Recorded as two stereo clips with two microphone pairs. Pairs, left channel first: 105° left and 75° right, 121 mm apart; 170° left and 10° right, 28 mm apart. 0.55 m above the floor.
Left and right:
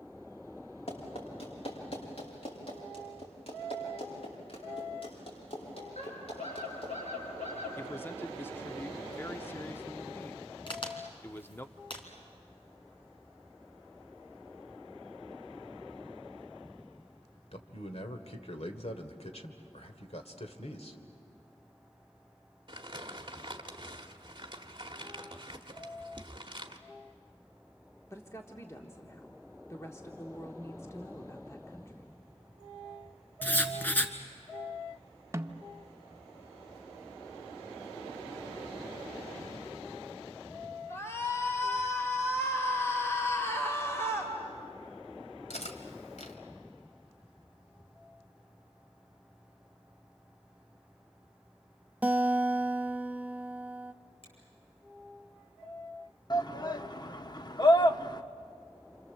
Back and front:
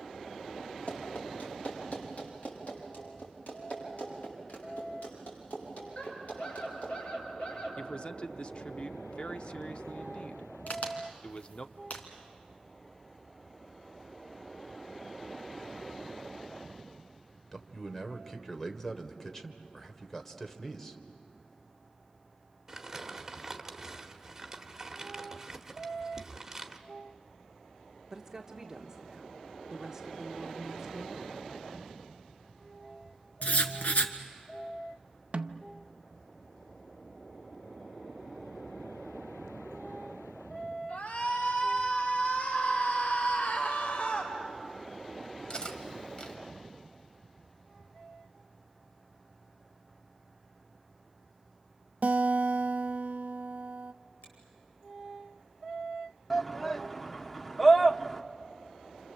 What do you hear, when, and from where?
0.9 s running footsteps: 140° left, 7 m; by 6.9 s 135° left, 11.5 m
6.0 s a scream: 120° left, 8 m
7.8 s a man speaking: 170° left, 0.8 m
10.7 s a crack: 150° left, 3 m
17.5 s a man speaking: 95° left, 1.9 m
22.7 s crumpling: 80° right, 1.3 m
28.1 s a woman speaking: 50° left, 1.3 m
33.4 s writing: straight behind, 1.7 m
35.3 s a snare drum: 20° right, 0.6 m
40.9 s a shout: 170° left, 2.5 m
45.5 s cutlery clinking: 115° left, 2 m
52.0 s a guitar: straight ahead, 0.7 m
54.2 s a finger snap: 140° left, 9 m
56.3 s a shout: 85° left, 0.8 m